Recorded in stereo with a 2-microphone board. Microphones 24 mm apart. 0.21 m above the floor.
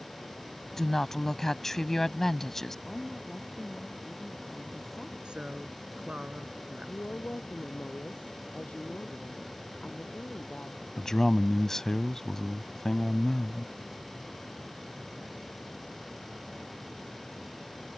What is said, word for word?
Do not look at trivial advantages. I'm not lasting enough even on the side. So, Clara, you are welcome in my life, as you know that. I'm a very bad. A drum in these hills was a thing unknown.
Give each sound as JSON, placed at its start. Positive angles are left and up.
{"t": 0.8, "sound": "a woman speaking", "side_deg": 15}
{"t": 2.9, "sound": "a woman speaking", "side_deg": 10}
{"t": 5.2, "sound": "a woman speaking", "side_deg": -45}
{"t": 6.9, "sound": "a woman speaking", "side_deg": 80}
{"t": 8.5, "sound": "a woman speaking", "side_deg": 60}
{"t": 11.0, "sound": "a man speaking", "side_deg": 20}